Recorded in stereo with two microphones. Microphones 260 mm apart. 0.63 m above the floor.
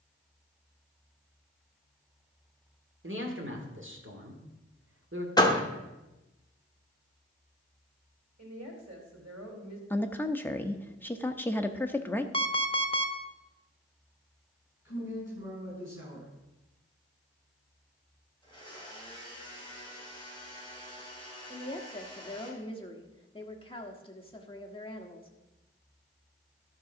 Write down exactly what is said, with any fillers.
In the aftermath of this storm, we were... In the excess of their own... On the contrary, she thought she had a perfect right... Come again tomorrow at this hour. In the excess of their own misery, they were callous to the suffering of their animals.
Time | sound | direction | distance
3.0 | a man speaking | 50° right (ahead or behind) | 1.8 m
5.4 | a door slam | 15° left (ahead or behind) | 1.1 m
8.4 | a woman speaking | 80° right | 2.5 m
9.9 | a woman speaking | 10° left (ahead or behind) | 0.7 m
12.3 | an alarm clock | 60° right (ahead or behind) | 0.9 m
14.8 | a man speaking | 50° left (ahead or behind) | 6 m
18.4 | a blender | 20° left (ahead or behind) | 4 m
21.5 | a woman speaking | 20° left (ahead or behind) | 1.3 m